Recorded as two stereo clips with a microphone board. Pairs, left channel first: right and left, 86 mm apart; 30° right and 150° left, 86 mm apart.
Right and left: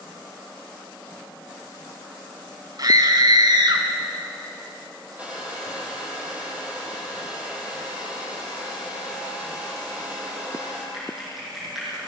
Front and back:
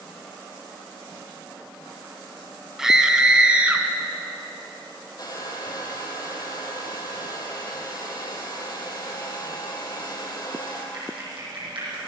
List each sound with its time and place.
2.8 s a scream: 70° left, 2.5 m; by 3.9 s 80° left, 3 m
5.2 s a hair dryer: 15° left, 4.5 m
10.9 s typing on a keyboard: 175° left, 10 m